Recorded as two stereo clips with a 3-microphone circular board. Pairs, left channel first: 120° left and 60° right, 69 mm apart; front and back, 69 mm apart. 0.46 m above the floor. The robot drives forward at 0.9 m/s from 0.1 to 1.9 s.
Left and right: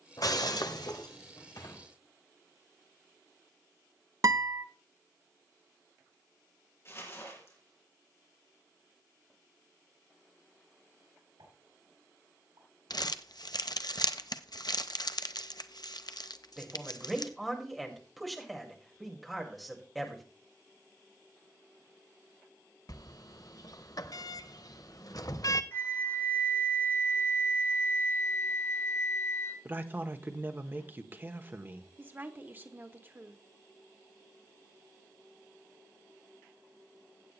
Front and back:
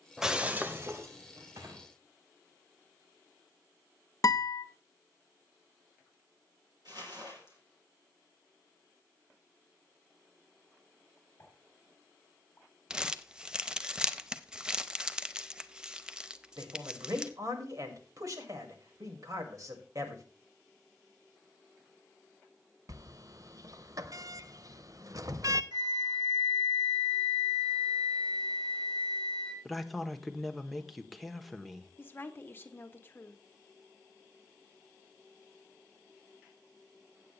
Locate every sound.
0.2 s breaking glass: 95° left, 0.9 m; by 1.9 s 150° left, 1.8 m
4.2 s a guitar: 25° right, 0.7 m
6.8 s crumpling: 170° left, 3 m
11.4 s a pop: 60° right, 5.5 m
12.9 s crumpling: 105° left, 0.5 m
16.6 s a man speaking: 150° right, 2 m
22.9 s a sliding door: 145° left, 0.5 m
25.7 s a flute: 175° left, 1.6 m
29.6 s a man speaking: 85° right, 0.9 m
32.0 s a woman speaking: 25° right, 1.0 m